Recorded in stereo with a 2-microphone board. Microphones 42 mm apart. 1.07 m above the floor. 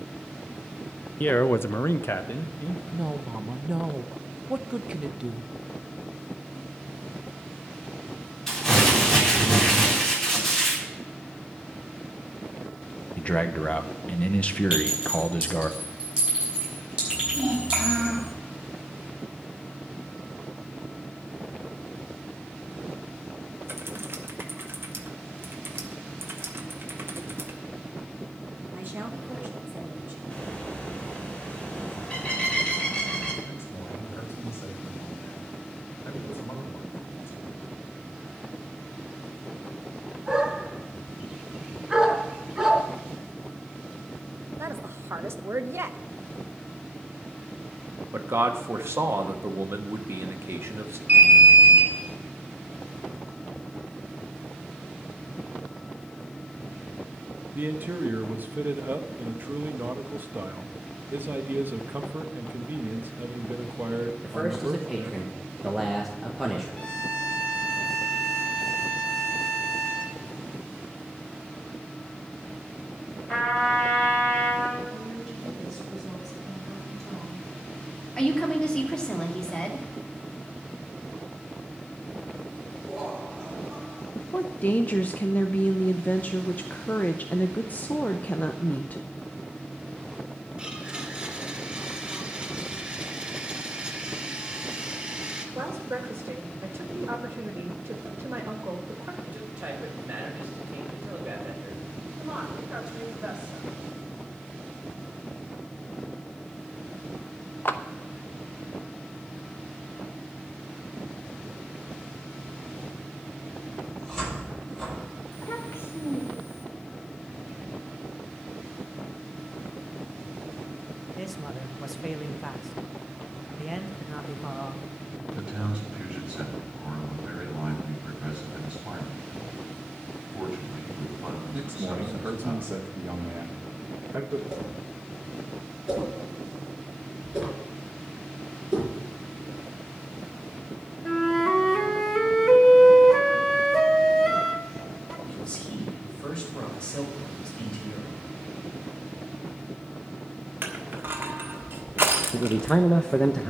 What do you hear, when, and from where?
1.2 s a man speaking: 40° left (ahead or behind), 0.5 m; by 2.8 s 45° left (ahead or behind), 1.0 m
2.9 s a woman speaking: 25° right (ahead or behind), 0.5 m
8.5 s crumpling: 5° left (ahead or behind), 4 m
13.2 s a man speaking: 30° left (ahead or behind), 0.8 m
14.7 s a clink: 20° right (ahead or behind), 7 m
17.1 s a child speaking: 15° right (ahead or behind), 5.5 m
23.6 s typing on a keyboard: 60° right (ahead or behind), 1.0 m
28.7 s a woman speaking: 50° right (ahead or behind), 1.2 m
30.3 s a bird: 25° left (ahead or behind), 3.5 m
33.4 s a man speaking: 85° left, 3.5 m
40.3 s a dog barking: 10° right (ahead or behind), 3 m
44.6 s a woman speaking: 75° right (ahead or behind), 0.7 m
48.1 s a man speaking: 80° right, 1.1 m
51.1 s an alarm: 40° right (ahead or behind), 4.5 m
57.5 s a man speaking: 50° right (ahead or behind), 0.9 m
64.2 s a man speaking: 5° right (ahead or behind), 1.2 m
66.8 s a violin: 15° left (ahead or behind), 4 m
73.3 s a trumpet: 10° left (ahead or behind), 5.5 m
74.9 s a woman speaking: centre (ahead or behind), 7 m
78.2 s a woman speaking: 20° left (ahead or behind), 2 m
82.8 s laughter: 10° right (ahead or behind), 7.5 m
84.2 s a woman speaking: 40° left (ahead or behind), 0.5 m
90.6 s a blender: 20° right (ahead or behind), 2.5 m
95.5 s a woman speaking: 70° right (ahead or behind), 1.8 m
99.2 s a man speaking: 30° right (ahead or behind), 3 m
102.2 s a woman speaking: 25° right (ahead or behind), 5 m
107.7 s a clap: 55° left (ahead or behind), 0.8 m
113.9 s a cupboard door: 5° left (ahead or behind), 6 m
115.3 s a child speaking: 70° left (ahead or behind), 2.5 m
121.2 s a man speaking: centre (ahead or behind), 0.8 m
125.3 s a man speaking: 20° right (ahead or behind), 6.5 m
131.5 s a man speaking: 50° right (ahead or behind), 1.2 m
134.5 s a whoosh: 15° right (ahead or behind), 4 m
141.1 s a flute: 10° left (ahead or behind), 1.1 m
145.3 s a man speaking: 20° left (ahead or behind), 4 m
150.6 s crushing: 60° right (ahead or behind), 1.5 m
152.3 s a man speaking: 20° left (ahead or behind), 0.6 m